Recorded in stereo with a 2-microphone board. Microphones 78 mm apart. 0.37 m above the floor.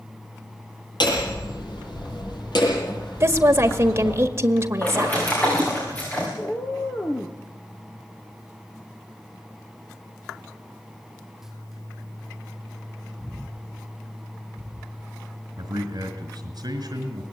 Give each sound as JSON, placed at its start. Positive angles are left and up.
{"t": 1.0, "sound": "hammering", "side_deg": 65, "distance_m": 9.0}
{"t": 3.2, "sound": "a woman speaking", "side_deg": -35, "distance_m": 1.7}
{"t": 4.8, "sound": "a splash", "side_deg": 15, "distance_m": 9.0}
{"t": 6.4, "sound": "a cat meowing", "side_deg": 30, "distance_m": 2.5}
{"t": 13.2, "sound": "breathing", "side_deg": 35, "distance_m": 2.5}
{"t": 15.6, "sound": "a man speaking", "side_deg": -60, "distance_m": 4.5}